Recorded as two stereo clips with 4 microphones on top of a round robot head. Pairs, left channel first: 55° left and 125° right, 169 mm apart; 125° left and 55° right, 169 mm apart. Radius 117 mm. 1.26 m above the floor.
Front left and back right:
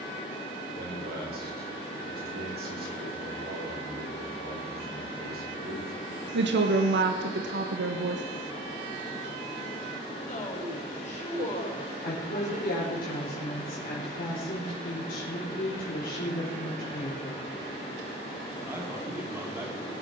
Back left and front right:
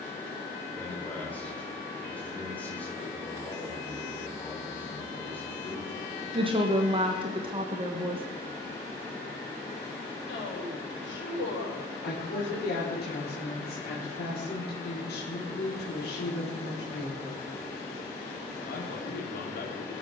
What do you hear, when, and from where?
0.8 s a man speaking: 155° right, 4 m
6.3 s a woman speaking: 115° right, 1.4 m
10.2 s a woman speaking: 105° left, 6 m
12.0 s a woman speaking: 95° left, 4 m
18.7 s a man speaking: 160° left, 3 m